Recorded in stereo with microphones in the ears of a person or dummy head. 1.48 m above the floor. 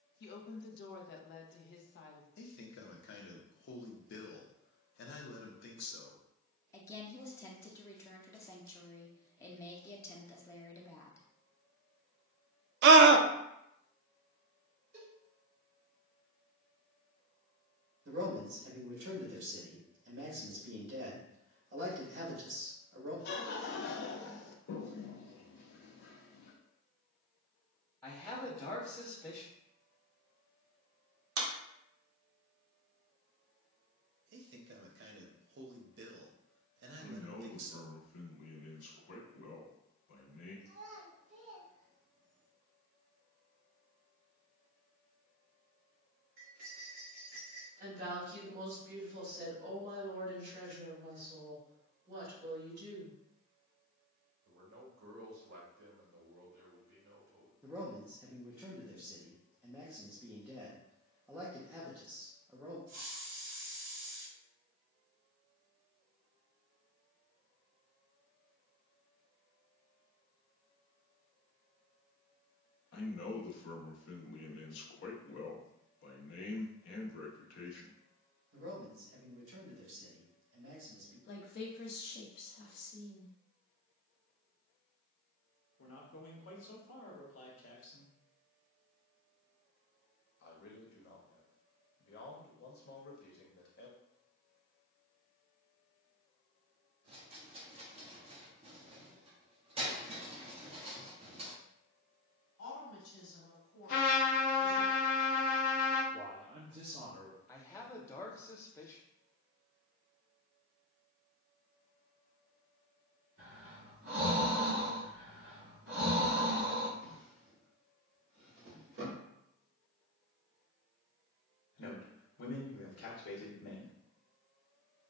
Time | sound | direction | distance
0.2 | a woman speaking | 60° left (ahead or behind) | 0.7 m
2.4 | a man speaking | 60° left (ahead or behind) | 0.7 m
6.7 | a woman speaking | 15° left (ahead or behind) | 0.6 m
12.8 | a scream | 65° right (ahead or behind) | 0.5 m
14.9 | a cowbell | 50° right (ahead or behind) | 1.7 m
18.1 | a man speaking | 70° right (ahead or behind) | 1.7 m
23.2 | laughter | 65° left (ahead or behind) | 0.9 m
24.7 | a toilet flushing | 60° left (ahead or behind) | 0.5 m
28.0 | a man speaking | 25° left (ahead or behind) | 1.1 m
31.4 | a clap | 85° right | 0.9 m
34.3 | a man speaking | 65° right (ahead or behind) | 0.9 m
37.0 | a man speaking | 80° left | 1.5 m
40.6 | a child speaking | 45° right (ahead or behind) | 0.9 m
46.4 | cutlery clinking | 50° right (ahead or behind) | 1.1 m
47.8 | a woman speaking | 40° right (ahead or behind) | 1.7 m
54.5 | a man speaking | 70° right (ahead or behind) | 1.9 m
57.6 | a man speaking | 10° right (ahead or behind) | 0.6 m
62.9 | a hiss | 65° right (ahead or behind) | 1.8 m
72.9 | a man speaking | 70° left (ahead or behind) | 0.9 m
78.5 | a man speaking | 80° right | 1.8 m
81.3 | a woman speaking | 70° left (ahead or behind) | 0.9 m
85.8 | a man speaking | 75° left (ahead or behind) | 1.1 m
90.4 | a man speaking | 55° left (ahead or behind) | 1.0 m
97.1 | a rattle | 35° right (ahead or behind) | 0.8 m
102.6 | a woman speaking | 75° left (ahead or behind) | 1.5 m
103.9 | a trumpet | 70° left (ahead or behind) | 0.9 m
106.1 | a man speaking | 30° right (ahead or behind) | 0.6 m
107.5 | a man speaking | 15° left (ahead or behind) | 0.6 m
113.4 | breathing | 55° right (ahead or behind) | 2.0 m
117.0 | a drawer | 60° right (ahead or behind) | 1.7 m
121.8 | a man speaking | 80° left | 1.2 m